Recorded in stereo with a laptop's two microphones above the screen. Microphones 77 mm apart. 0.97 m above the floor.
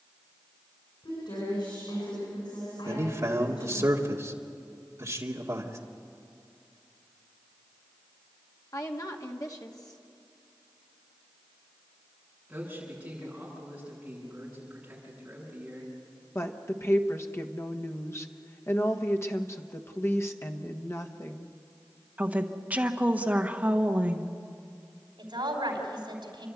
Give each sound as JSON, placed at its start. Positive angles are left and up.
{"t": 1.0, "sound": "a woman speaking", "side_deg": 85, "distance_m": 8.5}
{"t": 2.9, "sound": "a man speaking", "side_deg": -40, "distance_m": 1.7}
{"t": 8.7, "sound": "a woman speaking", "side_deg": 50, "distance_m": 1.7}
{"t": 12.5, "sound": "a man speaking", "side_deg": -15, "distance_m": 8.5}
{"t": 16.4, "sound": "a woman speaking", "side_deg": 35, "distance_m": 1.1}
{"t": 22.2, "sound": "a woman speaking", "side_deg": -20, "distance_m": 1.3}
{"t": 25.2, "sound": "a woman speaking", "side_deg": -80, "distance_m": 4.0}